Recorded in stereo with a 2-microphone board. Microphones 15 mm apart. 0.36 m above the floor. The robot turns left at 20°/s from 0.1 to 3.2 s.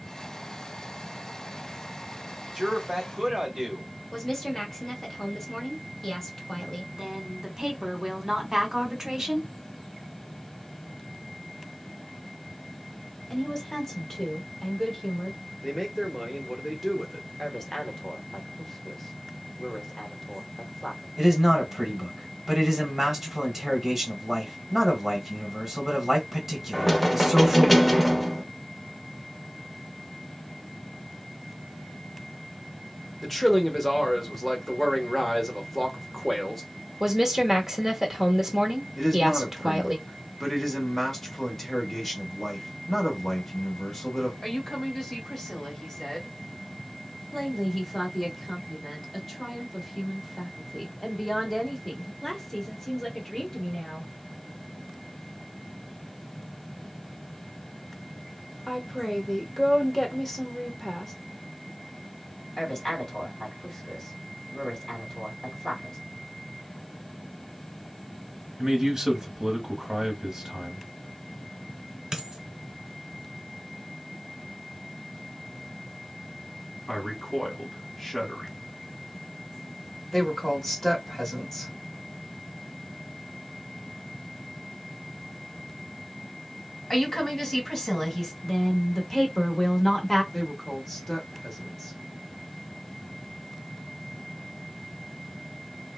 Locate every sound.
2.5 s a man speaking: 30° right (ahead or behind), 0.9 m; by 3.9 s 35° right (ahead or behind), 0.9 m
4.1 s a woman speaking: 25° left (ahead or behind), 1.2 m
6.9 s a woman speaking: 35° right (ahead or behind), 1.0 m
13.3 s a woman speaking: 30° left (ahead or behind), 1.2 m
15.6 s a man speaking: 10° right (ahead or behind), 0.8 m
17.4 s a woman speaking: 25° left (ahead or behind), 0.9 m
21.2 s a man speaking: 30° right (ahead or behind), 1.3 m
26.7 s knocking: centre (ahead or behind), 0.5 m
33.2 s a man speaking: 15° left (ahead or behind), 0.9 m
37.0 s a woman speaking: 25° right (ahead or behind), 0.9 m
39.0 s a man speaking: 15° left (ahead or behind), 1.1 m
44.4 s a woman speaking: 35° left (ahead or behind), 1.3 m
47.3 s a woman speaking: 10° left (ahead or behind), 1.3 m
52.2 s a woman speaking: 20° left (ahead or behind), 1.1 m
58.7 s a woman speaking: 15° left (ahead or behind), 0.9 m
62.6 s a woman speaking: 35° left (ahead or behind), 1.6 m
68.6 s a man speaking: 40° right (ahead or behind), 1.0 m
72.1 s a dropped coin: 40° right (ahead or behind), 0.9 m
76.9 s a man speaking: 20° left (ahead or behind), 1.3 m
80.1 s a woman speaking: 30° left (ahead or behind), 1.6 m
86.9 s a woman speaking: 25° left (ahead or behind), 1.7 m
88.4 s a woman speaking: 25° left (ahead or behind), 1.3 m
90.3 s a woman speaking: 20° left (ahead or behind), 1.2 m